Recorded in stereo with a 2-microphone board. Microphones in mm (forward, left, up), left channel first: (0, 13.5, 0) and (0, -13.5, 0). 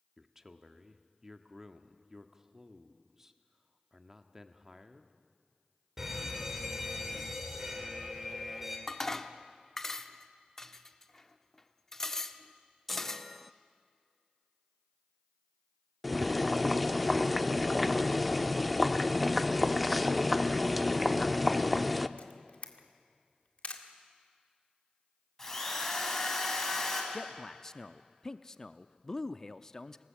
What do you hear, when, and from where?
0.2 s a man speaking: 15° right (ahead or behind), 1.2 m
6.0 s a fire alarm: 15° right (ahead or behind), 3 m
8.9 s dishes clattering: 15° left (ahead or behind), 0.8 m
12.9 s a chime: centre (ahead or behind), 0.5 m
16.0 s boiling: centre (ahead or behind), 0.6 m
22.2 s a camera shutter: 50° left (ahead or behind), 1.7 m
25.4 s a drill: 15° left (ahead or behind), 4 m
27.1 s a man speaking: 20° left (ahead or behind), 0.6 m